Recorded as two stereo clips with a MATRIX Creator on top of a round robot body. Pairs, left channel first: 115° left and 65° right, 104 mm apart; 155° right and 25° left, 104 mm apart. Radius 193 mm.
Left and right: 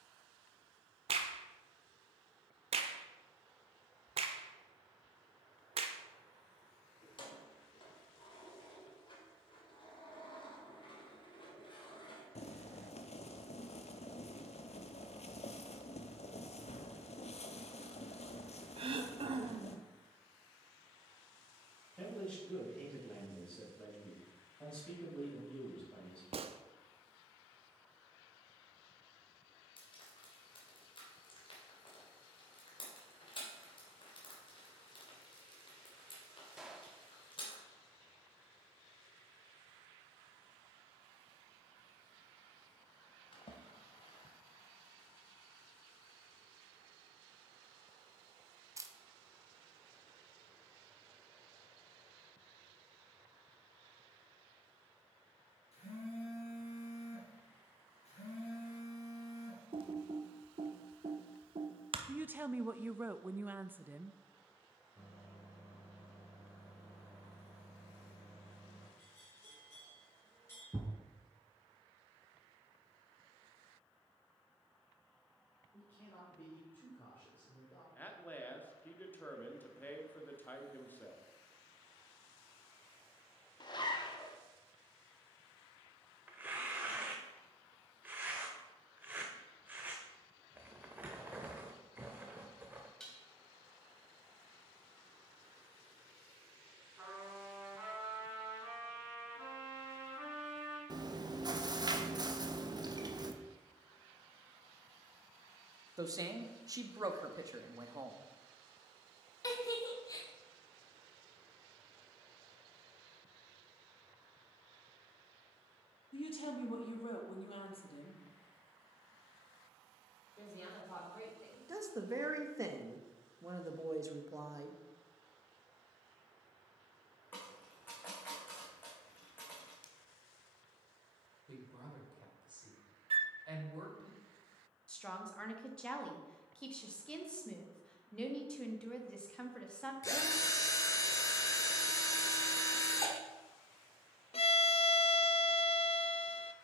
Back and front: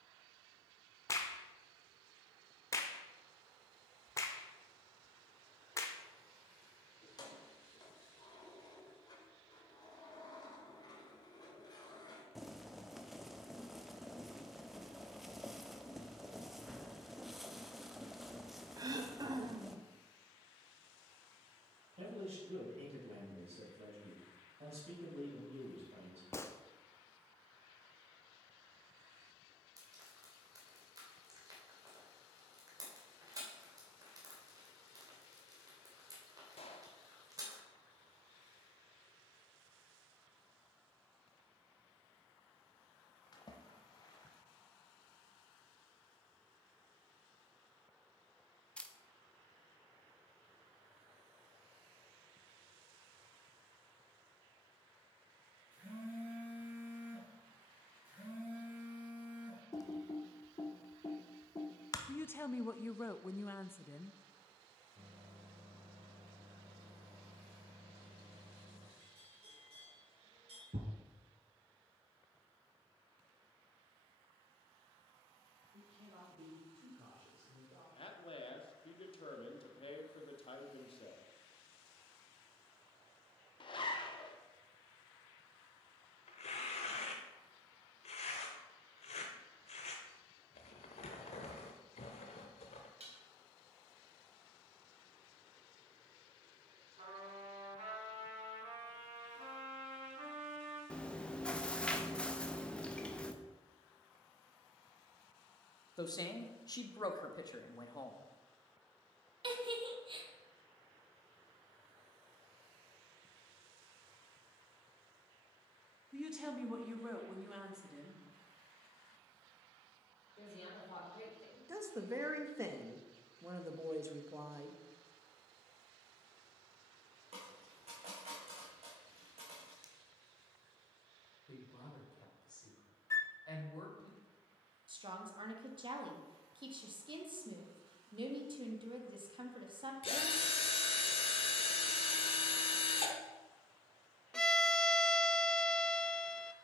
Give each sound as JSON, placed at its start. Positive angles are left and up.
{"t": 1.1, "sound": "a crack", "azimuth_deg": -95, "distance_m": 0.6}
{"t": 7.0, "sound": "keys jangling", "azimuth_deg": 150, "distance_m": 2.0}
{"t": 12.3, "sound": "boiling", "azimuth_deg": 110, "distance_m": 0.8}
{"t": 18.8, "sound": "throat clearing", "azimuth_deg": -30, "distance_m": 0.7}
{"t": 22.0, "sound": "a man speaking", "azimuth_deg": 35, "distance_m": 5.0}
{"t": 26.3, "sound": "a gunshot", "azimuth_deg": -90, "distance_m": 0.5}
{"t": 29.8, "sound": "frying", "azimuth_deg": 75, "distance_m": 3.0}
{"t": 36.6, "sound": "a gunshot", "azimuth_deg": -150, "distance_m": 1.2}
{"t": 43.3, "sound": "a splash", "azimuth_deg": 150, "distance_m": 1.0}
{"t": 48.8, "sound": "a camera shutter", "azimuth_deg": -85, "distance_m": 1.2}
{"t": 55.7, "sound": "a phone buzzing", "azimuth_deg": 100, "distance_m": 3.5}
{"t": 59.7, "sound": "typing on a keyboard", "azimuth_deg": -100, "distance_m": 0.8}
{"t": 62.1, "sound": "a woman speaking", "azimuth_deg": -115, "distance_m": 0.6}
{"t": 65.0, "sound": "a microwave", "azimuth_deg": 0, "distance_m": 3.0}
{"t": 69.0, "sound": "a bell", "azimuth_deg": 45, "distance_m": 5.5}
{"t": 70.7, "sound": "a thud", "azimuth_deg": 10, "distance_m": 0.7}
{"t": 75.7, "sound": "a man speaking", "azimuth_deg": 40, "distance_m": 3.0}
{"t": 78.0, "sound": "a man speaking", "azimuth_deg": -175, "distance_m": 1.7}
{"t": 83.6, "sound": "a zipper", "azimuth_deg": 160, "distance_m": 0.8}
{"t": 86.3, "sound": "tearing paper", "azimuth_deg": -140, "distance_m": 0.5}
{"t": 93.0, "sound": "dishes clattering", "azimuth_deg": 30, "distance_m": 2.0}
{"t": 97.0, "sound": "a trumpet", "azimuth_deg": 10, "distance_m": 3.5}
{"t": 100.9, "sound": "chewing", "azimuth_deg": -80, "distance_m": 1.1}
{"t": 106.0, "sound": "a man speaking", "azimuth_deg": -115, "distance_m": 1.3}
{"t": 109.4, "sound": "a giggle", "azimuth_deg": 60, "distance_m": 1.3}
{"t": 116.1, "sound": "a woman speaking", "azimuth_deg": 105, "distance_m": 1.8}
{"t": 120.4, "sound": "a woman speaking", "azimuth_deg": 180, "distance_m": 3.0}
{"t": 121.7, "sound": "a woman speaking", "azimuth_deg": -25, "distance_m": 1.4}
{"t": 127.3, "sound": "a dropped coin", "azimuth_deg": 40, "distance_m": 3.5}
{"t": 129.8, "sound": "a finger snap", "azimuth_deg": 70, "distance_m": 1.3}
{"t": 131.5, "sound": "a woman speaking", "azimuth_deg": -110, "distance_m": 3.0}
{"t": 133.1, "sound": "a flute", "azimuth_deg": -95, "distance_m": 0.5}
{"t": 134.9, "sound": "a woman speaking", "azimuth_deg": 35, "distance_m": 1.8}
{"t": 140.0, "sound": "a drill", "azimuth_deg": 175, "distance_m": 1.1}
{"t": 144.3, "sound": "a violin", "azimuth_deg": 120, "distance_m": 0.6}